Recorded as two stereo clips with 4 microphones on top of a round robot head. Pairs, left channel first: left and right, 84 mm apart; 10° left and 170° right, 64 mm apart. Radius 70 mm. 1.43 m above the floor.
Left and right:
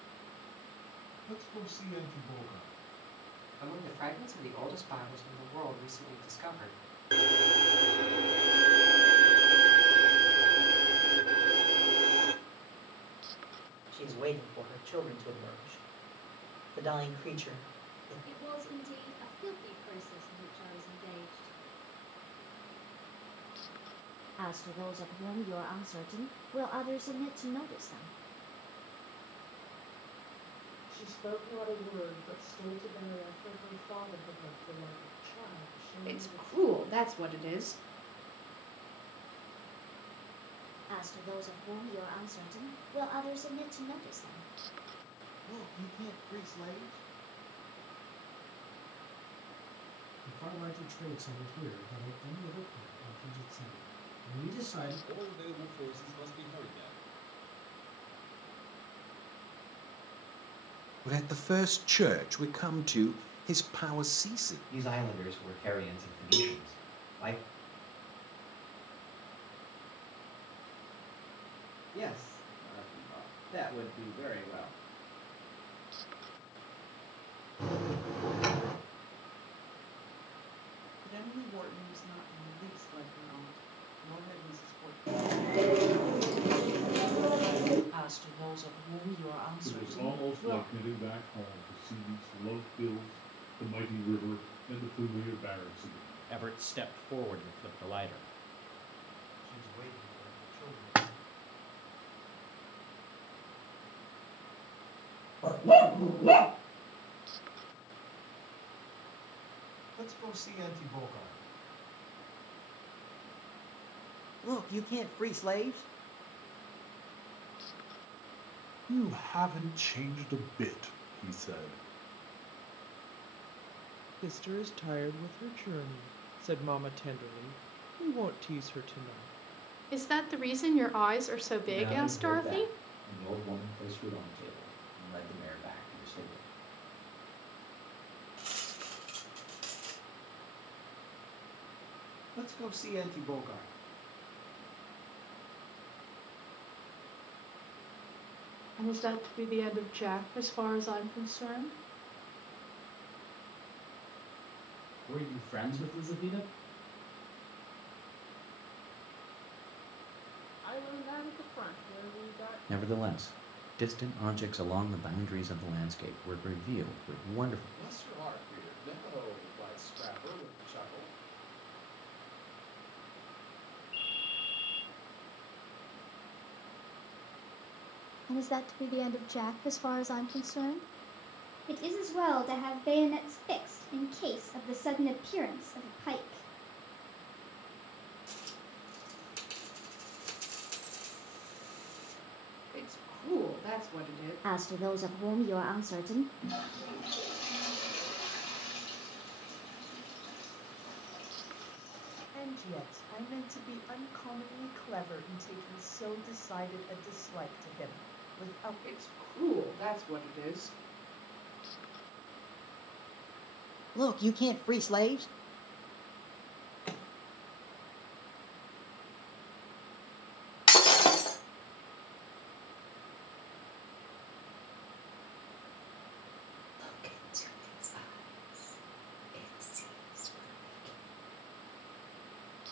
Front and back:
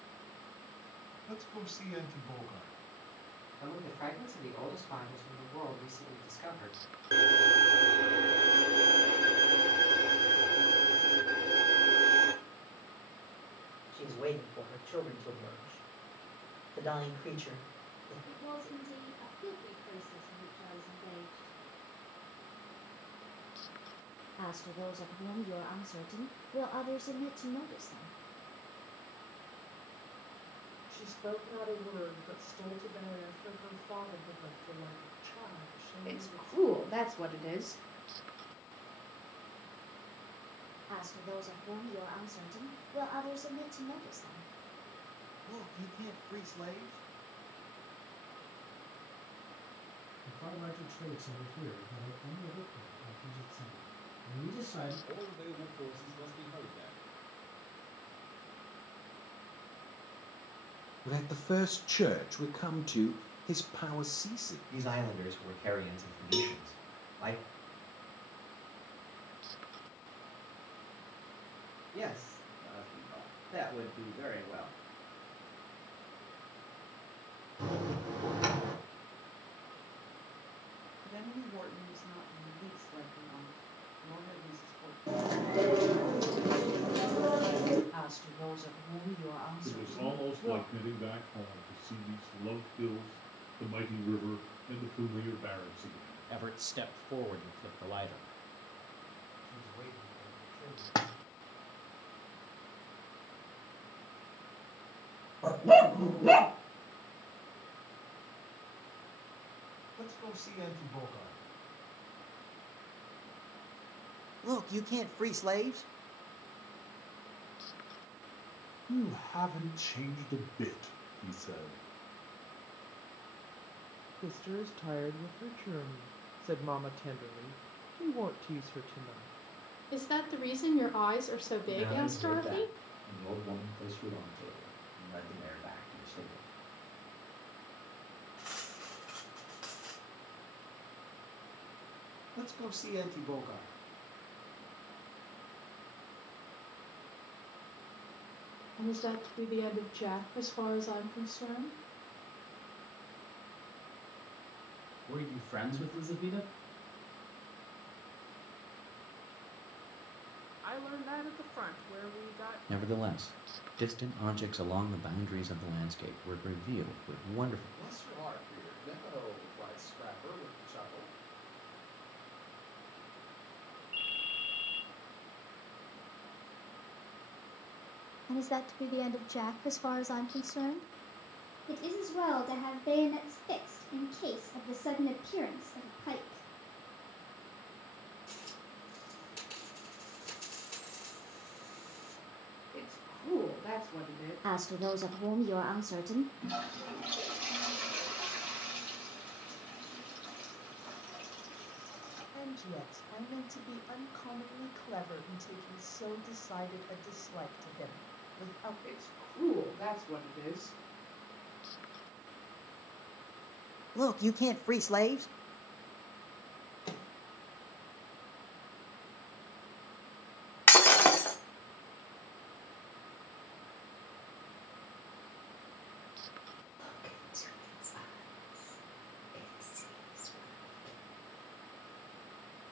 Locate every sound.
1.3 s a man speaking: 95° left, 1.9 m
3.6 s a man speaking: 50° right, 4.5 m
7.1 s a violin: 135° right, 0.8 m
13.9 s a man speaking: 65° right, 5 m
18.2 s a woman speaking: 45° right, 5 m
24.4 s a woman speaking: 15° right, 0.8 m
30.9 s a woman speaking: 150° left, 3 m
36.0 s a woman speaking: 85° right, 1.4 m
40.9 s a woman speaking: 120° right, 1.3 m
45.5 s a man speaking: 145° left, 2 m
50.2 s a man speaking: 50° right, 5.5 m
55.1 s a man speaking: 95° right, 1.6 m
61.0 s a man speaking: 40° right, 0.7 m
64.7 s a man speaking: 165° left, 3 m
66.3 s a cowbell: 80° right, 0.8 m
71.9 s a man speaking: 135° left, 2.5 m
77.6 s a bell: 175° left, 2.5 m
81.0 s a woman speaking: 110° right, 2 m
85.1 s chewing: 120° right, 0.7 m
87.9 s a woman speaking: 70° right, 1.7 m
89.6 s a man speaking: 145° left, 3 m
96.3 s a man speaking: 165° right, 1.0 m
99.4 s a man speaking: 65° right, 5.5 m
101.0 s a splash: 20° right, 0.7 m
105.4 s a dog barking: 95° left, 1.1 m
110.0 s a man speaking: 50° right, 5 m
114.4 s a man speaking: 155° left, 0.7 m
118.9 s a man speaking: 30° right, 1.0 m
124.2 s a woman speaking: 100° right, 0.5 m
129.9 s a woman speaking: straight ahead, 1.1 m
131.7 s a man speaking: 125° right, 1.9 m
138.4 s cutlery clinking: 90° right, 0.7 m
142.4 s a man speaking: 165° right, 1.8 m
148.8 s a woman speaking: 20° right, 1.3 m
155.1 s a man speaking: 155° left, 2.5 m
160.6 s a woman speaking: 140° left, 0.7 m
162.7 s a man speaking: 150° right, 0.9 m
167.8 s a man speaking: 115° right, 2.5 m
173.9 s a ringtone: 125° left, 1.4 m
178.3 s a woman speaking: 40° left, 0.8 m
181.7 s a woman speaking: 15° right, 1.1 m
188.3 s a dropped coin: 70° right, 4.5 m
192.7 s a woman speaking: 65° right, 3 m
194.4 s a woman speaking: 155° right, 0.6 m
196.4 s a toilet flushing: 120° left, 3 m
202.3 s a woman speaking: 30° left, 1.1 m
208.8 s a woman speaking: 75° right, 4.5 m
213.9 s a man speaking: 50° left, 0.6 m
216.8 s a microwave: 15° left, 1.0 m
220.7 s breaking glass: 65° left, 1.1 m
226.8 s whispering: 70° right, 3.5 m